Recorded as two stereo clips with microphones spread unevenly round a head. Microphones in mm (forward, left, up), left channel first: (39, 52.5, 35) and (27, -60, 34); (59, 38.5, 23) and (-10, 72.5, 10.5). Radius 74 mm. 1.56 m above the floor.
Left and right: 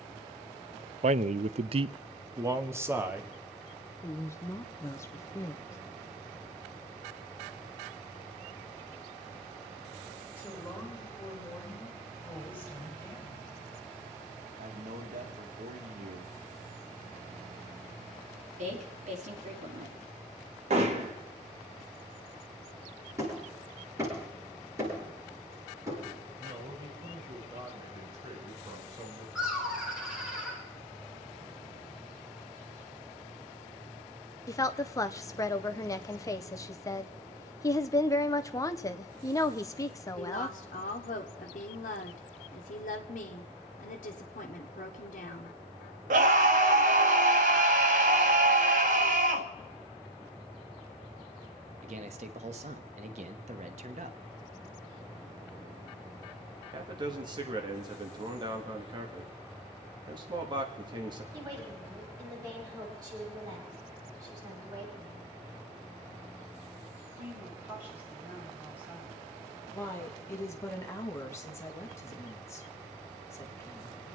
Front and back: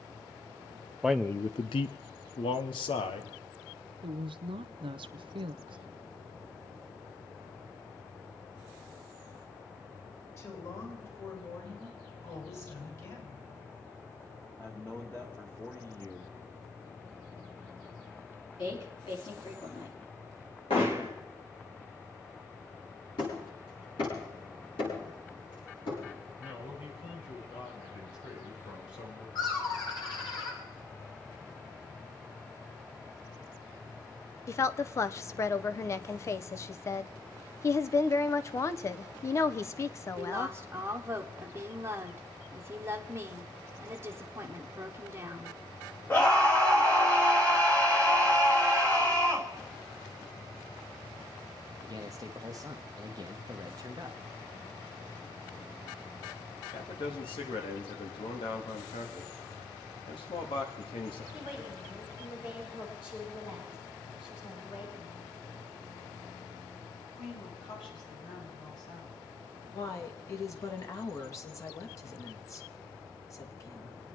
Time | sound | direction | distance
1.0 | a man speaking | 125° right | 0.5 m
4.0 | a woman speaking | 155° left | 0.5 m
10.4 | a woman speaking | 15° left | 8 m
14.6 | a man speaking | 105° right | 1.9 m
18.6 | a woman speaking | 85° right | 3 m
20.7 | hammering | 70° right | 2.5 m
23.2 | hammering | 35° right | 10 m
26.4 | a man speaking | 40° right | 6 m
29.4 | laughter | 15° right | 4.5 m
34.5 | a woman speaking | 25° left | 1.0 m
40.2 | a woman speaking | 95° left | 1.2 m
46.1 | a scream | 105° right | 1.6 m
51.8 | a man speaking | 140° right | 1.0 m
56.7 | a man speaking | 50° right | 2 m
61.3 | a woman speaking | 45° right | 8.5 m
67.0 | a woman speaking | 25° right | 9 m
69.7 | a woman speaking | 20° left | 2.5 m